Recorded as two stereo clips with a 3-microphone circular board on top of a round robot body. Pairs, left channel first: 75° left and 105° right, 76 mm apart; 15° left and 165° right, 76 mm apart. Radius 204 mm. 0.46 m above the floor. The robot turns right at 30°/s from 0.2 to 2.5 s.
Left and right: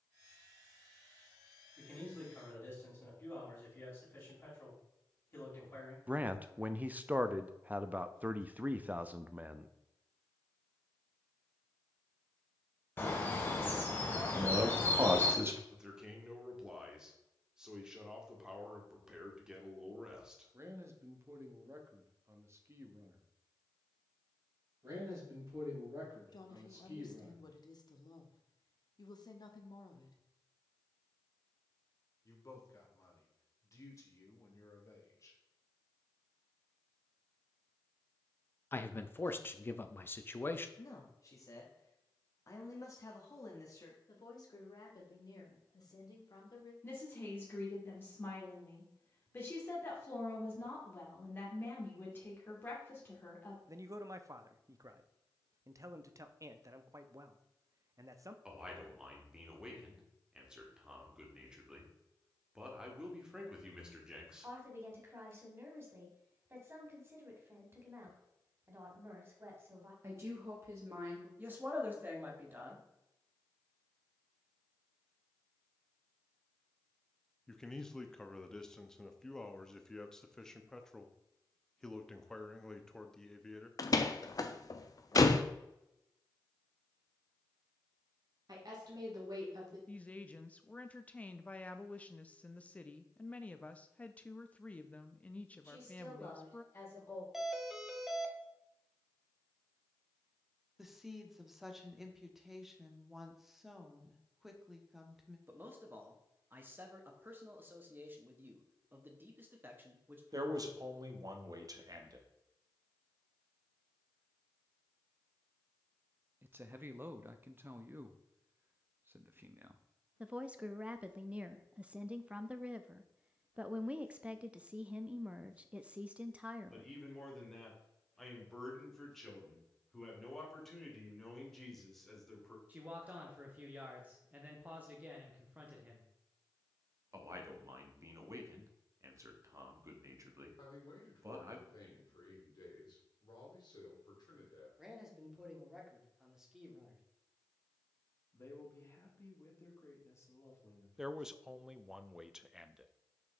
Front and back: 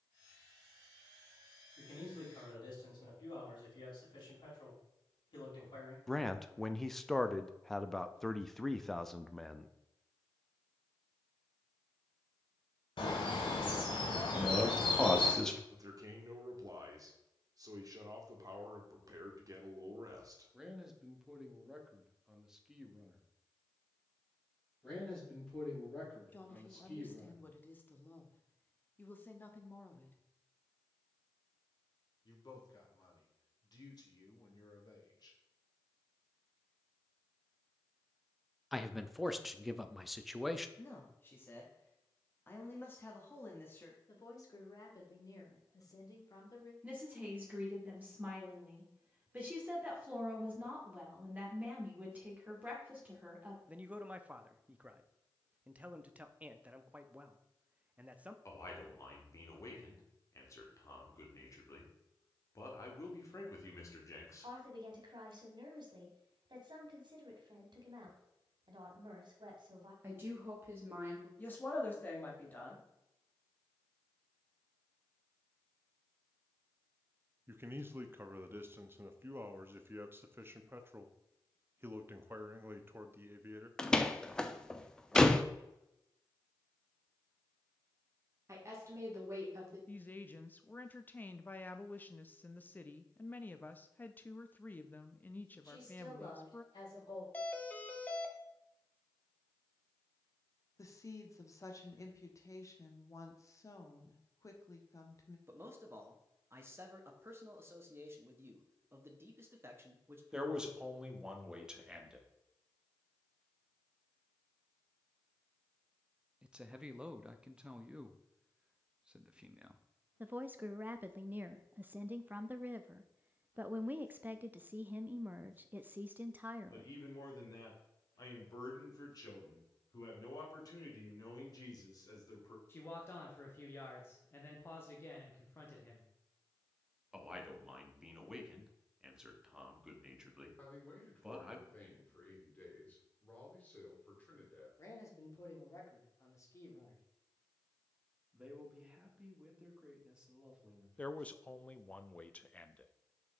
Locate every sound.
1.8 s a man speaking: 5° right, 4 m; by 6.0 s 15° left, 4 m
6.1 s a man speaking: 65° right, 0.7 m
13.0 s a bird: 15° left, 0.8 m
14.3 s a man speaking: 65° right, 1.3 m
15.7 s a man speaking: 175° left, 1.8 m
20.5 s a man speaking: 85° right, 1.3 m
24.8 s a man speaking: 55° right, 4 m
26.3 s a woman speaking: 80° left, 1.3 m
32.2 s a man speaking: 35° left, 2 m
38.7 s a man speaking: 110° left, 0.8 m
40.8 s a man speaking: 65° left, 1.8 m
44.1 s a woman speaking: 50° left, 2 m
46.8 s a woman speaking: 130° left, 2 m
53.7 s a man speaking: 100° right, 0.8 m
58.5 s a man speaking: 25° right, 1.9 m
64.4 s a woman speaking: 160° right, 2 m
70.0 s a woman speaking: 120° right, 1.6 m
71.4 s a woman speaking: 45° right, 2 m
77.5 s a man speaking: 155° left, 1.0 m
83.8 s a door slam: 95° left, 0.8 m
88.5 s a woman speaking: 120° right, 2 m
89.9 s a woman speaking: 35° left, 0.8 m
95.6 s a woman speaking: 15° left, 3.5 m
97.3 s a doorbell: 25° right, 1.5 m
100.8 s a woman speaking: 20° right, 1.4 m
105.5 s a man speaking: 140° right, 1.5 m
110.3 s a man speaking: 85° right, 1.4 m
116.4 s a man speaking: 100° right, 0.7 m
120.2 s a woman speaking: 150° right, 0.8 m
126.7 s a man speaking: 10° right, 2.5 m
132.7 s a man speaking: 40° right, 1.3 m
137.1 s a man speaking: 85° right, 1.4 m
140.6 s a man speaking: 85° left, 2.5 m
144.8 s a man speaking: 25° right, 2 m
148.3 s a man speaking: 120° left, 1.8 m
151.0 s a man speaking: 30° right, 0.7 m